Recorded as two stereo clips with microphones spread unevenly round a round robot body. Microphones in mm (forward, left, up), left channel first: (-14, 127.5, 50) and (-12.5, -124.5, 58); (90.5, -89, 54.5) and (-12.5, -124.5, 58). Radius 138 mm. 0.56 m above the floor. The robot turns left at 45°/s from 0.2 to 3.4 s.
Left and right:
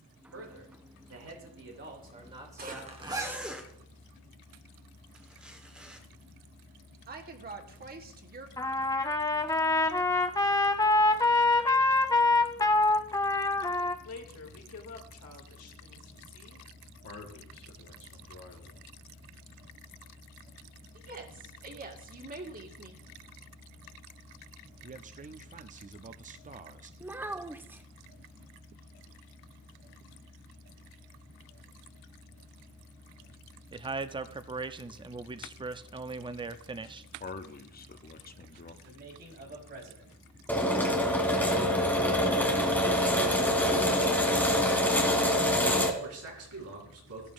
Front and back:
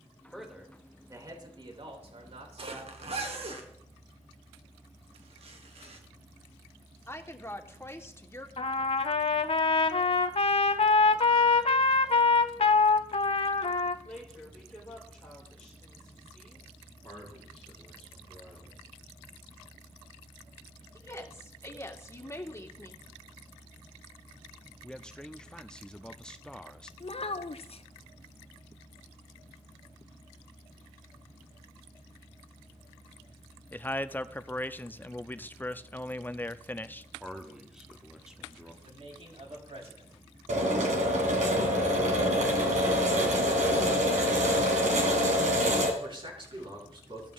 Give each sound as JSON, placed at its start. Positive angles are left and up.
{"t": 0.3, "sound": "a man speaking", "azimuth_deg": -65, "distance_m": 3.0}
{"t": 2.6, "sound": "a zipper", "azimuth_deg": -140, "distance_m": 1.7}
{"t": 7.1, "sound": "a woman speaking", "azimuth_deg": -45, "distance_m": 1.8}
{"t": 8.6, "sound": "a trumpet", "azimuth_deg": 15, "distance_m": 0.5}
{"t": 14.1, "sound": "a woman speaking", "azimuth_deg": 100, "distance_m": 3.0}
{"t": 17.0, "sound": "a man speaking", "azimuth_deg": 105, "distance_m": 2.0}
{"t": 20.9, "sound": "a woman speaking", "azimuth_deg": -40, "distance_m": 2.0}
{"t": 24.8, "sound": "a man speaking", "azimuth_deg": -55, "distance_m": 0.7}
{"t": 27.0, "sound": "a child speaking", "azimuth_deg": -5, "distance_m": 0.8}
{"t": 33.7, "sound": "a man speaking", "azimuth_deg": -35, "distance_m": 0.6}
{"t": 37.2, "sound": "a man speaking", "azimuth_deg": 115, "distance_m": 1.0}
{"t": 38.8, "sound": "a man speaking", "azimuth_deg": -140, "distance_m": 4.5}
{"t": 40.5, "sound": "a drill", "azimuth_deg": 175, "distance_m": 2.0}
{"t": 46.0, "sound": "a man speaking", "azimuth_deg": -120, "distance_m": 6.0}